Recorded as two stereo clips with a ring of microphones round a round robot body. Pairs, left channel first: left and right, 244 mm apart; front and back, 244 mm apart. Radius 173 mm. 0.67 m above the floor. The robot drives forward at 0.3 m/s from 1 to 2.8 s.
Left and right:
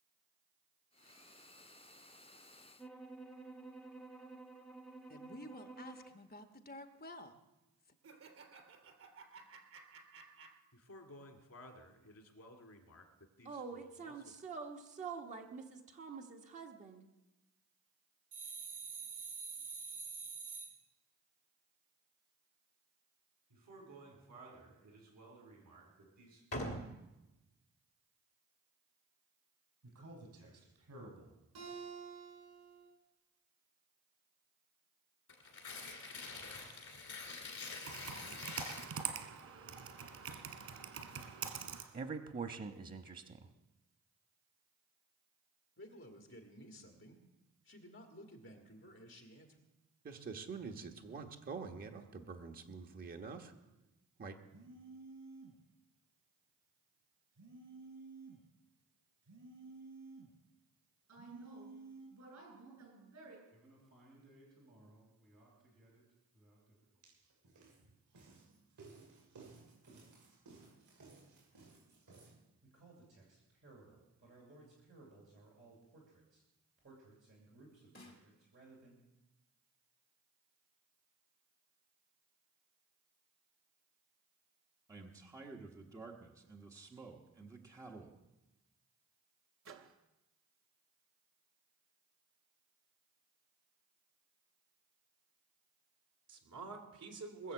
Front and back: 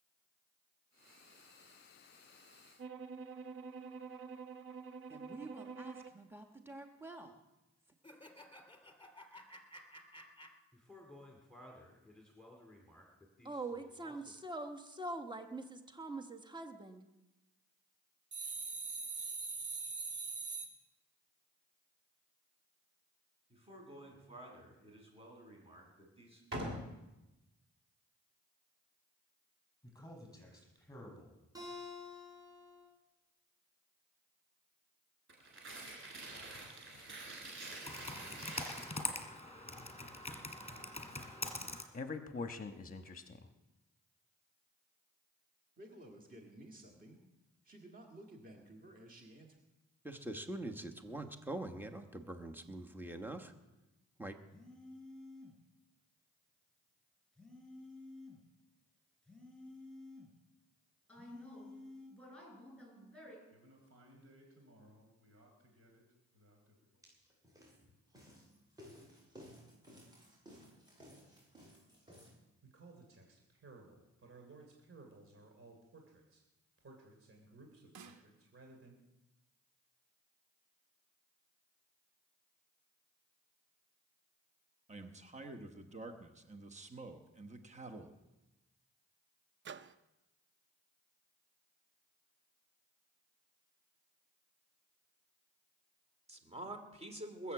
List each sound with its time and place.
2.8 s a violin: straight behind, 0.8 m
5.1 s a woman speaking: 105° left, 0.9 m
8.0 s laughter: 70° right, 3 m
10.7 s a man speaking: 90° left, 2 m
13.4 s a woman speaking: 125° right, 1.3 m
18.3 s a bell: 140° right, 2.5 m
23.5 s a man speaking: 115° right, 7.5 m
26.5 s a door slam: 130° left, 1.5 m
29.8 s a man speaking: 75° right, 6.5 m
31.6 s a guitar: 105° right, 8 m
35.3 s tearing paper: 120° left, 2 m
37.9 s typing on a keyboard: 65° right, 2 m
41.9 s a man speaking: 45° right, 1.0 m
45.8 s a man speaking: 125° left, 1.8 m
50.0 s a man speaking: 105° right, 1.2 m
54.5 s a phone buzzing: 90° right, 5 m
61.1 s a woman speaking: 85° right, 9.5 m
63.5 s a man speaking: 155° right, 3.5 m
67.0 s footsteps: 105° right, 7.5 m
72.6 s a man speaking: 150° right, 2.5 m
78.0 s a snare drum: 155° left, 0.9 m
84.9 s a man speaking: 155° right, 1.1 m
89.7 s a microwave: 135° right, 0.6 m
96.3 s a man speaking: 115° right, 2.5 m